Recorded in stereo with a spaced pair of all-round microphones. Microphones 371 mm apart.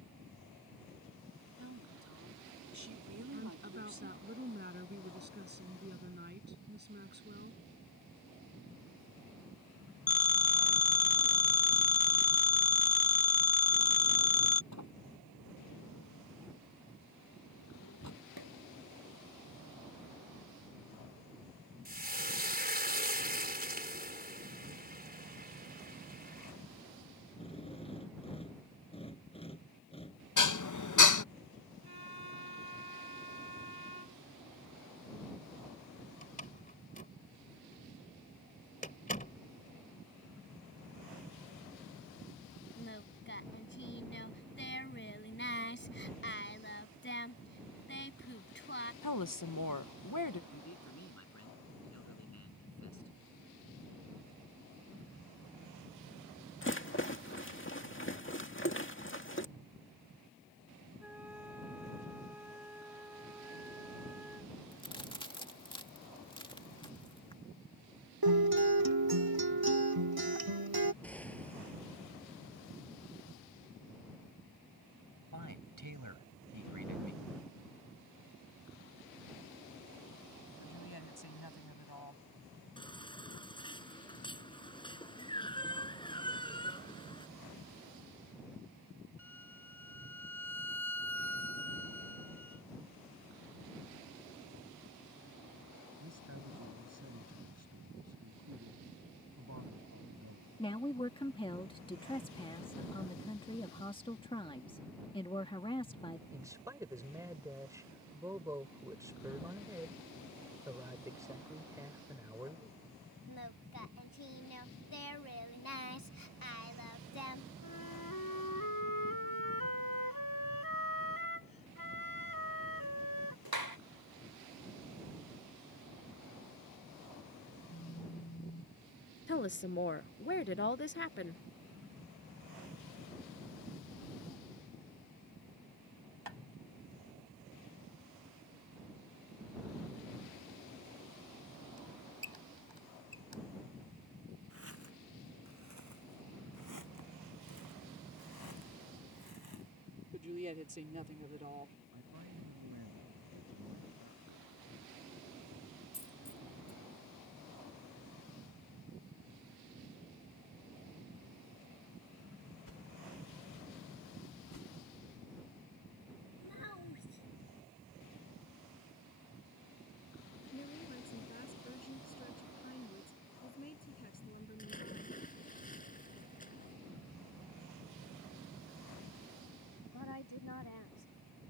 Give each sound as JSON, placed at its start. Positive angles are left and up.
{"t": 1.6, "sound": "a woman speaking", "side_deg": -50}
{"t": 3.3, "sound": "a woman speaking", "side_deg": -25}
{"t": 10.1, "sound": "a phone ringing", "side_deg": 65}
{"t": 14.7, "sound": "a sliding door", "side_deg": 50}
{"t": 18.4, "sound": "a pop", "side_deg": 65}
{"t": 21.9, "sound": "frying", "side_deg": -25}
{"t": 27.4, "sound": "a drill", "side_deg": 15}
{"t": 30.4, "sound": "dishes clattering", "side_deg": 55}
{"t": 31.8, "sound": "a violin", "side_deg": -90}
{"t": 36.2, "sound": "a door slam", "side_deg": 20}
{"t": 42.8, "sound": "singing", "side_deg": 30}
{"t": 49.0, "sound": "a woman speaking", "side_deg": 60}
{"t": 50.5, "sound": "a man speaking", "side_deg": 45}
{"t": 56.6, "sound": "a rattle", "side_deg": 35}
{"t": 61.0, "sound": "a flute", "side_deg": -5}
{"t": 64.7, "sound": "a crack", "side_deg": 15}
{"t": 68.2, "sound": "a guitar", "side_deg": -80}
{"t": 71.0, "sound": "an explosion", "side_deg": 5}
{"t": 75.3, "sound": "a man speaking", "side_deg": -55}
{"t": 80.6, "sound": "a woman speaking", "side_deg": 85}
{"t": 82.8, "sound": "a baby crying", "side_deg": 15}
{"t": 89.2, "sound": "a violin", "side_deg": 50}
{"t": 96.0, "sound": "a man speaking", "side_deg": -45}
{"t": 100.6, "sound": "a woman speaking", "side_deg": 15}
{"t": 106.3, "sound": "a man speaking", "side_deg": -10}
{"t": 113.3, "sound": "singing", "side_deg": 70}
{"t": 117.6, "sound": "a flute", "side_deg": 65}
{"t": 123.5, "sound": "a clap", "side_deg": -75}
{"t": 127.5, "sound": "a phone buzzing", "side_deg": 40}
{"t": 129.3, "sound": "a woman speaking", "side_deg": 30}
{"t": 136.3, "sound": "tapping", "side_deg": -70}
{"t": 141.8, "sound": "a squeak", "side_deg": -90}
{"t": 144.5, "sound": "footsteps", "side_deg": -35}
{"t": 150.1, "sound": "a woman speaking", "side_deg": -20}
{"t": 151.9, "sound": "a woman speaking", "side_deg": -75}
{"t": 155.9, "sound": "a dropped coin", "side_deg": 15}
{"t": 162.7, "sound": "a whoosh", "side_deg": 60}
{"t": 166.4, "sound": "a child speaking", "side_deg": 70}
{"t": 170.5, "sound": "a woman speaking", "side_deg": 25}
{"t": 174.6, "sound": "a splash", "side_deg": 20}
{"t": 179.9, "sound": "a woman speaking", "side_deg": 75}